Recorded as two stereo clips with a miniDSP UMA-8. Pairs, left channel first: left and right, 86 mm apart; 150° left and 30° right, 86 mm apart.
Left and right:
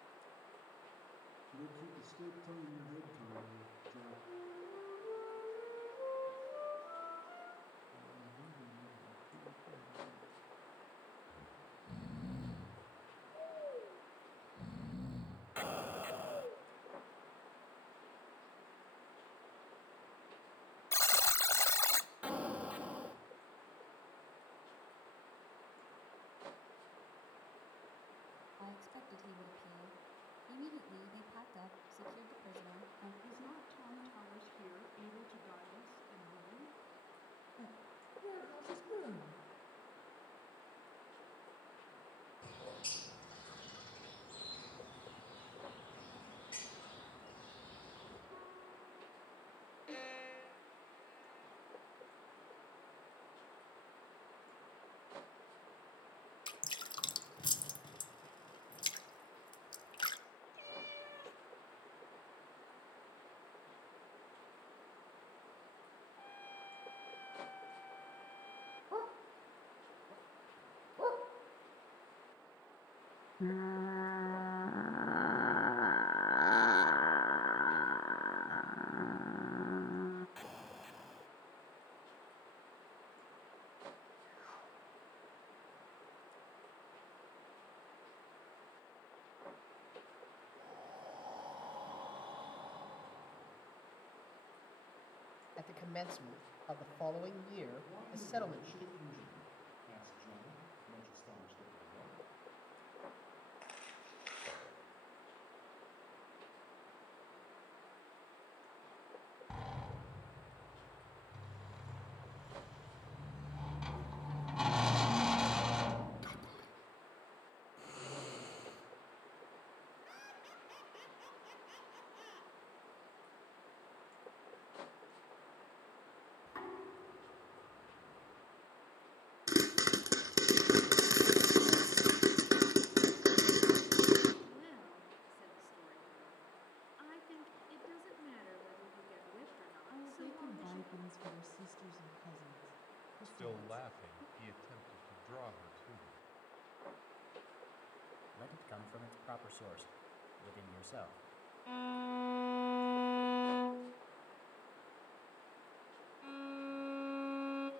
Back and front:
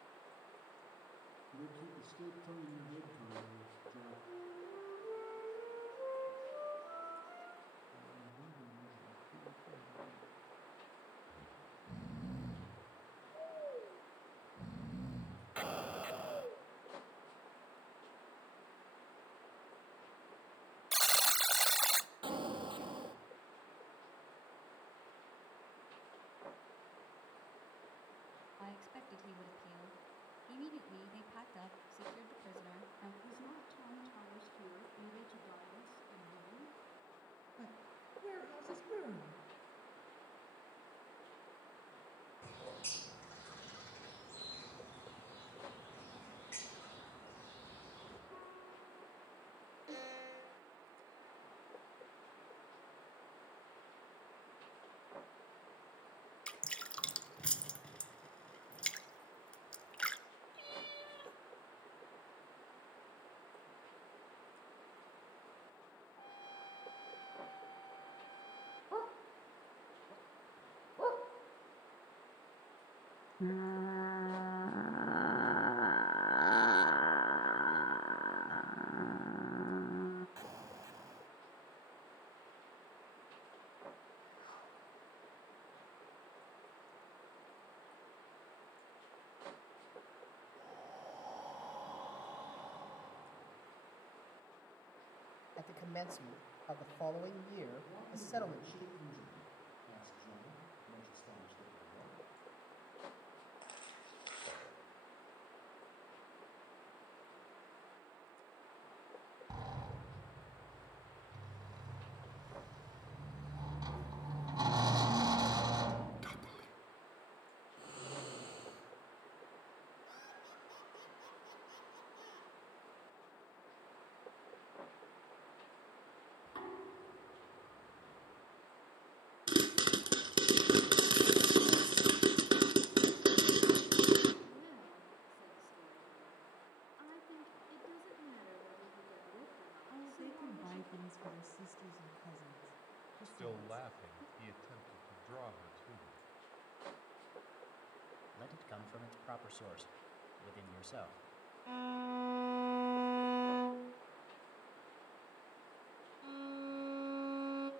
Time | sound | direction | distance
1.5 | a man speaking | 70° right | 3 m
4.2 | a flute | 115° left | 6.5 m
7.9 | a man speaking | 115° right | 5 m
11.3 | snoring | 100° left | 1.5 m
15.6 | an explosion | 80° right | 0.6 m
20.9 | a buzzer | 65° left | 0.5 m
22.2 | an explosion | 15° right | 1.8 m
28.6 | a woman speaking | 105° right | 1.7 m
33.2 | a woman speaking | 165° left | 3 m
37.6 | a woman speaking | 70° left | 4.5 m
42.4 | a bird | 85° left | 4.5 m
48.3 | a piano | 120° right | 8 m
49.9 | a violin | 15° left | 0.7 m
56.5 | dripping | 75° left | 0.8 m
60.5 | a cat meowing | 35° right | 2.5 m
66.2 | a trumpet | 155° left | 0.8 m
68.9 | a dog barking | 130° right | 2.5 m
73.4 | frying | 125° left | 0.7 m
80.4 | an explosion | straight ahead | 1.0 m
84.2 | a whoosh | 170° left | 4.5 m
90.5 | breathing | 105° right | 9.5 m
95.6 | a man speaking | 155° left | 1.4 m
97.8 | a man speaking | 165° left | 6.5 m
103.6 | tearing paper | 165° left | 5.5 m
109.5 | a sliding door | 10° right | 2.5 m
116.2 | whispering | 65° left | 2.5 m
117.8 | snoring | 140° left | 6.5 m
120.0 | laughter | 175° right | 5 m
126.5 | knocking | 140° left | 3 m
129.5 | a pop | 45° right | 0.8 m
134.4 | a woman speaking | 5° left | 2 m
139.9 | a woman speaking | 95° left | 2.0 m
143.2 | a man speaking | 25° left | 1.2 m
148.3 | a man speaking | 85° left | 1.1 m
151.7 | a violin | 25° left | 0.7 m
156.2 | a violin | 20° right | 1.4 m